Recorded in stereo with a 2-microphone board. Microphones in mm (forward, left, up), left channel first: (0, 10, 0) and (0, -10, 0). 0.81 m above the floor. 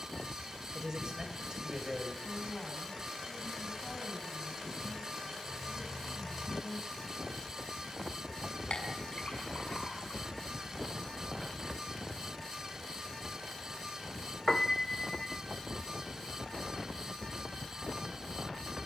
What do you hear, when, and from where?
0.7 s a man speaking: 45° right (ahead or behind), 4 m
2.2 s a woman speaking: 25° left (ahead or behind), 6.5 m
8.7 s a clink: 70° left (ahead or behind), 6 m
14.5 s a piano: 20° left (ahead or behind), 0.6 m